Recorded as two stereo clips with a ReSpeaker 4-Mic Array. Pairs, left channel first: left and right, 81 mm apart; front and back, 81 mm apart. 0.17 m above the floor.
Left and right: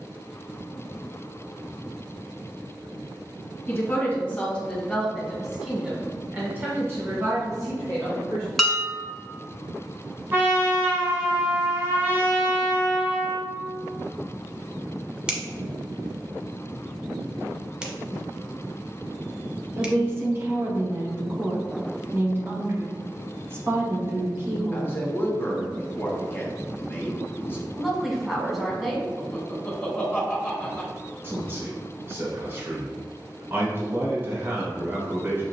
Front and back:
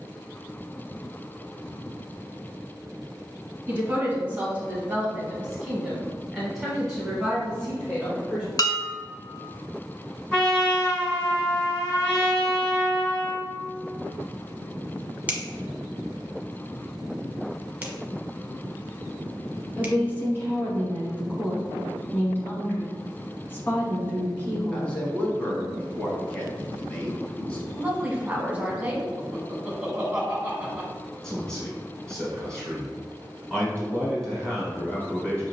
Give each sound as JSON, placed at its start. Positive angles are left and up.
{"t": 3.7, "sound": "a woman speaking", "azimuth_deg": 130, "distance_m": 1.6}
{"t": 8.6, "sound": "dishes clattering", "azimuth_deg": 0, "distance_m": 1.3}
{"t": 10.3, "sound": "a trumpet", "azimuth_deg": -65, "distance_m": 1.5}
{"t": 15.3, "sound": "a finger snap", "azimuth_deg": -150, "distance_m": 1.0}
{"t": 19.8, "sound": "a woman speaking", "azimuth_deg": -50, "distance_m": 1.4}
{"t": 24.7, "sound": "a man speaking", "azimuth_deg": 60, "distance_m": 1.1}
{"t": 27.7, "sound": "a woman speaking", "azimuth_deg": 180, "distance_m": 1.1}
{"t": 29.2, "sound": "laughter", "azimuth_deg": 115, "distance_m": 1.6}
{"t": 31.2, "sound": "a man speaking", "azimuth_deg": -70, "distance_m": 1.2}